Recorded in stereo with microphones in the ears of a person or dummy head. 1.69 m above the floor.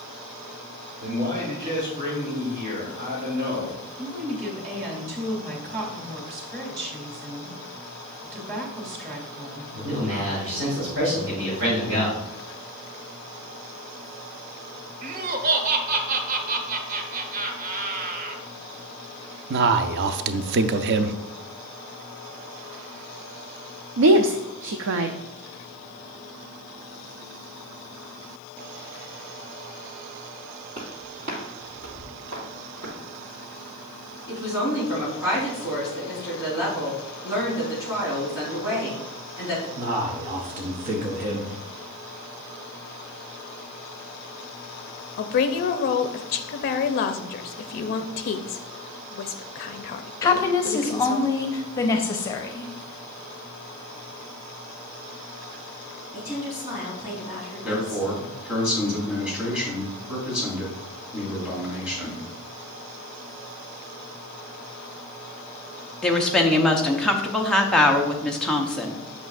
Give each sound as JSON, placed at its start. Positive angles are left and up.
{"t": 1.0, "sound": "a man speaking", "side_deg": -40, "distance_m": 3.0}
{"t": 4.0, "sound": "a woman speaking", "side_deg": -45, "distance_m": 2.0}
{"t": 9.8, "sound": "a man speaking", "side_deg": -90, "distance_m": 3.0}
{"t": 15.0, "sound": "laughter", "side_deg": -45, "distance_m": 1.3}
{"t": 19.5, "sound": "a man speaking", "side_deg": -60, "distance_m": 0.5}
{"t": 24.0, "sound": "a woman speaking", "side_deg": -70, "distance_m": 0.5}
{"t": 30.8, "sound": "footsteps", "side_deg": -60, "distance_m": 3.0}
{"t": 34.3, "sound": "a woman speaking", "side_deg": -10, "distance_m": 3.5}
{"t": 39.8, "sound": "a man speaking", "side_deg": -40, "distance_m": 0.9}
{"t": 45.2, "sound": "a woman speaking", "side_deg": 45, "distance_m": 0.6}
{"t": 50.2, "sound": "a woman speaking", "side_deg": 20, "distance_m": 0.7}
{"t": 56.1, "sound": "a woman speaking", "side_deg": -20, "distance_m": 3.5}
{"t": 57.6, "sound": "a man speaking", "side_deg": -5, "distance_m": 3.5}
{"t": 66.0, "sound": "a woman speaking", "side_deg": 5, "distance_m": 0.7}